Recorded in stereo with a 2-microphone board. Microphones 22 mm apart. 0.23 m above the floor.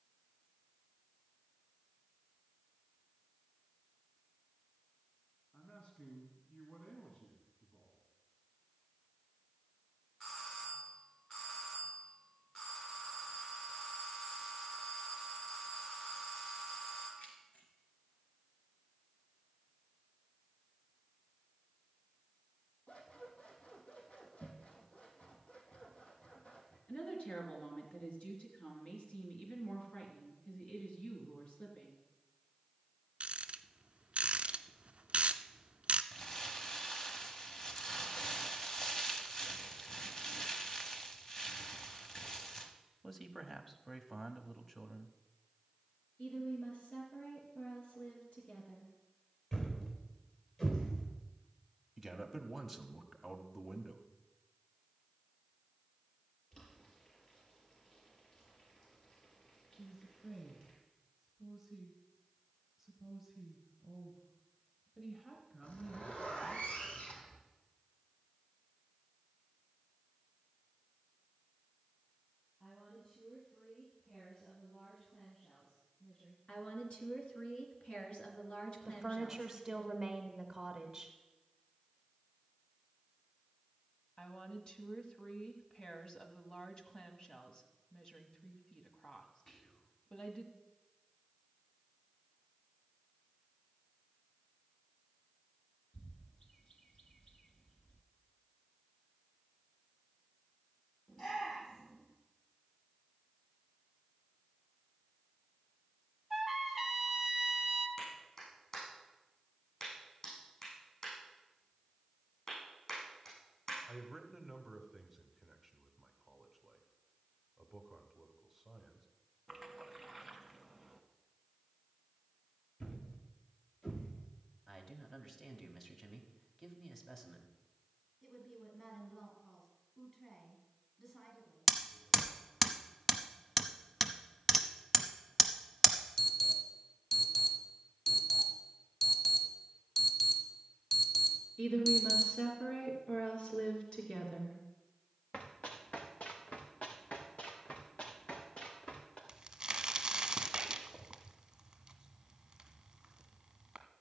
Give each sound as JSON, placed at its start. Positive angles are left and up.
{"t": 5.5, "sound": "a man speaking", "side_deg": 55, "distance_m": 2.5}
{"t": 10.2, "sound": "a doorbell", "side_deg": 40, "distance_m": 5.5}
{"t": 17.2, "sound": "keys jangling", "side_deg": 65, "distance_m": 2.0}
{"t": 22.9, "sound": "scissors", "side_deg": 70, "distance_m": 2.5}
{"t": 26.9, "sound": "a woman speaking", "side_deg": 60, "distance_m": 3.5}
{"t": 33.2, "sound": "a rattle", "side_deg": -60, "distance_m": 0.5}
{"t": 36.1, "sound": "crumpling", "side_deg": 30, "distance_m": 1.3}
{"t": 43.0, "sound": "a man speaking", "side_deg": 10, "distance_m": 0.9}
{"t": 46.2, "sound": "a woman speaking", "side_deg": 75, "distance_m": 3.5}
{"t": 49.5, "sound": "a thud", "side_deg": 35, "distance_m": 4.0}
{"t": 52.0, "sound": "a man speaking", "side_deg": 5, "distance_m": 1.1}
{"t": 56.5, "sound": "boiling", "side_deg": 50, "distance_m": 6.0}
{"t": 59.7, "sound": "a woman speaking", "side_deg": 15, "distance_m": 1.8}
{"t": 65.6, "sound": "a zipper", "side_deg": 80, "distance_m": 4.0}
{"t": 72.6, "sound": "a woman speaking", "side_deg": 30, "distance_m": 6.0}
{"t": 76.5, "sound": "a woman speaking", "side_deg": 55, "distance_m": 3.0}
{"t": 78.8, "sound": "a woman speaking", "side_deg": -5, "distance_m": 1.2}
{"t": 84.2, "sound": "a woman speaking", "side_deg": 35, "distance_m": 1.5}
{"t": 89.5, "sound": "whispering", "side_deg": 30, "distance_m": 2.0}
{"t": 95.9, "sound": "a bird", "side_deg": 50, "distance_m": 1.2}
{"t": 101.1, "sound": "a shout", "side_deg": 45, "distance_m": 6.5}
{"t": 106.3, "sound": "a trumpet", "side_deg": -5, "distance_m": 1.4}
{"t": 108.0, "sound": "a clap", "side_deg": 30, "distance_m": 7.5}
{"t": 113.9, "sound": "a man speaking", "side_deg": 0, "distance_m": 1.3}
{"t": 119.5, "sound": "a splash", "side_deg": 5, "distance_m": 1.1}
{"t": 122.8, "sound": "a thud", "side_deg": 50, "distance_m": 2.5}
{"t": 124.7, "sound": "a man speaking", "side_deg": 15, "distance_m": 1.6}
{"t": 128.2, "sound": "a woman speaking", "side_deg": 20, "distance_m": 4.0}
{"t": 131.7, "sound": "hammering", "side_deg": 10, "distance_m": 0.7}
{"t": 136.2, "sound": "an alarm", "side_deg": 25, "distance_m": 1.7}
{"t": 141.6, "sound": "a woman speaking", "side_deg": 40, "distance_m": 3.5}
{"t": 145.3, "sound": "running footsteps", "side_deg": 60, "distance_m": 2.5}
{"t": 149.3, "sound": "a crack", "side_deg": -30, "distance_m": 1.0}